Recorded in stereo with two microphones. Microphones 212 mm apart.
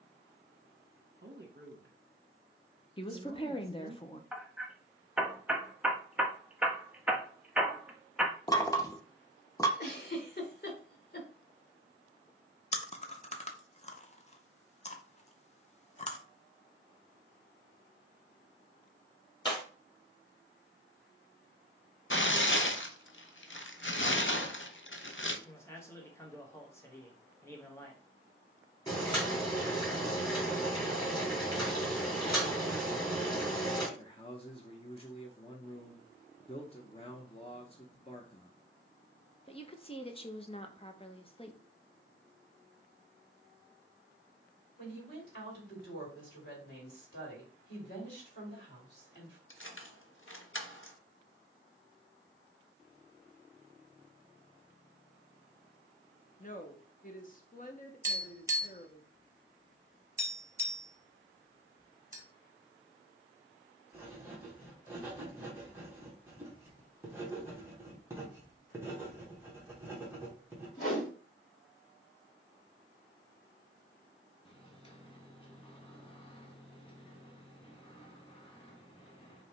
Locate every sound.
1.2 s a woman speaking: 45° right (ahead or behind), 1.5 m
3.0 s a woman speaking: 25° left (ahead or behind), 0.6 m
4.3 s hammering: 5° right (ahead or behind), 0.9 m
8.5 s knocking: 15° left (ahead or behind), 0.6 m
9.8 s a giggle: 45° left (ahead or behind), 1.2 m
12.7 s chewing: 30° left (ahead or behind), 0.6 m
19.4 s breaking glass: 20° left (ahead or behind), 3 m
22.1 s tearing paper: 60° left (ahead or behind), 0.5 m
25.4 s a man speaking: 10° left (ahead or behind), 1.3 m
28.9 s boiling: 20° left (ahead or behind), 2.5 m
34.0 s a man speaking: 25° left (ahead or behind), 0.7 m
39.5 s a woman speaking: 25° left (ahead or behind), 0.7 m
44.8 s a woman speaking: 55° left (ahead or behind), 3 m
49.5 s keys jangling: 65° left (ahead or behind), 0.7 m
56.4 s a woman speaking: 35° left (ahead or behind), 0.8 m
58.0 s tapping: 15° right (ahead or behind), 0.9 m
63.9 s writing: 10° right (ahead or behind), 1.4 m
70.8 s a whoosh: 35° left (ahead or behind), 2 m
74.5 s a microwave: 25° left (ahead or behind), 0.8 m